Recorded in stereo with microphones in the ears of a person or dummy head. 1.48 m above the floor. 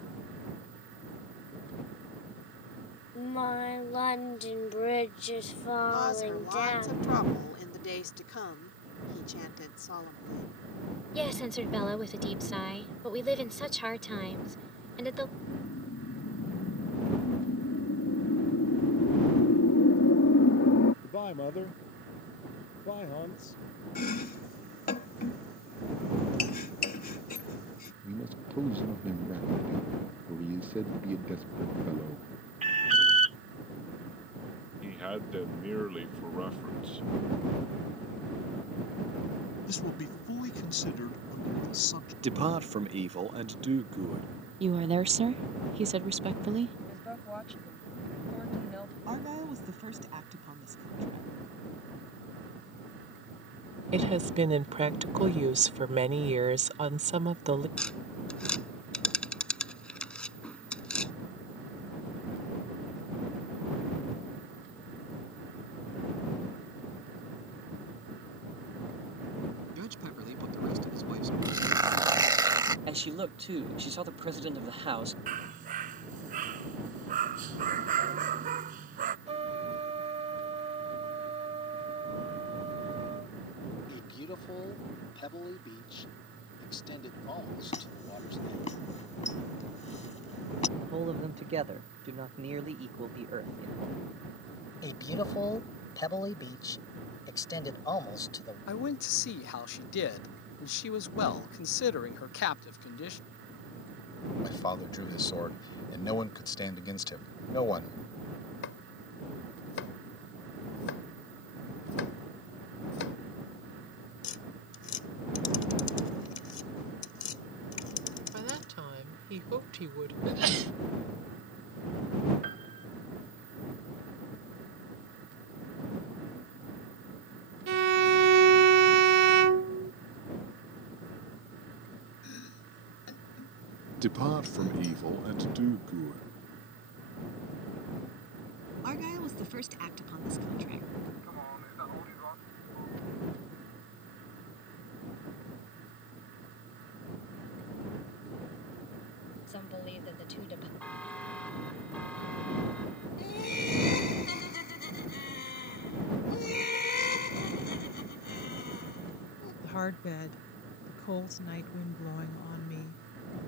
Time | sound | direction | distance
3.1 | singing | 35° left (ahead or behind) | ?
5.9 | a woman speaking | 65° left (ahead or behind) | ?
11.1 | a woman speaking | centre (ahead or behind) | ?
15.4 | a whoosh | 55° left (ahead or behind) | ?
21.0 | a man speaking | 40° left (ahead or behind) | ?
23.9 | chopping | 45° left (ahead or behind) | ?
28.0 | a man speaking | 5° right (ahead or behind) | ?
32.6 | an alarm | 40° right (ahead or behind) | ?
34.8 | a man speaking | 5° right (ahead or behind) | ?
39.7 | a man speaking | 65° left (ahead or behind) | ?
42.2 | a man speaking | 30° right (ahead or behind) | ?
44.6 | a woman speaking | 30° right (ahead or behind) | ?
46.9 | a woman speaking | 5° left (ahead or behind) | ?
49.1 | a woman speaking | 30° right (ahead or behind) | ?
53.9 | a woman speaking | 35° right (ahead or behind) | ?
57.8 | tapping | 5° left (ahead or behind) | ?
69.8 | a man speaking | 85° right | ?
71.4 | tearing paper | 20° right (ahead or behind) | ?
72.9 | a man speaking | 30° right (ahead or behind) | ?
75.3 | a dog barking | 45° right (ahead or behind) | ?
79.3 | a trumpet | 30° right (ahead or behind) | ?
83.9 | a man speaking | 25° left (ahead or behind) | ?
87.7 | a squeak | 35° left (ahead or behind) | ?
90.8 | a man speaking | 35° right (ahead or behind) | ?
94.8 | a man speaking | 25° left (ahead or behind) | ?
98.7 | a man speaking | 60° left (ahead or behind) | ?
104.4 | a man speaking | 25° left (ahead or behind) | ?
108.6 | chopping | 60° left (ahead or behind) | ?
114.2 | tapping | 35° left (ahead or behind) | ?
118.3 | a woman speaking | 70° right (ahead or behind) | ?
120.2 | a sneeze | 70° right (ahead or behind) | ?
122.4 | a piano | 45° right (ahead or behind) | ?
127.7 | a violin | 55° right (ahead or behind) | ?
132.2 | chopping | 80° left | ?
134.0 | a man speaking | 70° right (ahead or behind) | ?
138.8 | a woman speaking | 50° right (ahead or behind) | ?
141.2 | a man speaking | 75° right (ahead or behind) | ?
149.5 | a woman speaking | 35° left (ahead or behind) | ?
150.8 | a buzzer | 5° left (ahead or behind) | ?
153.2 | laughter | 50° left (ahead or behind) | ?
159.6 | a woman speaking | 50° left (ahead or behind) | ?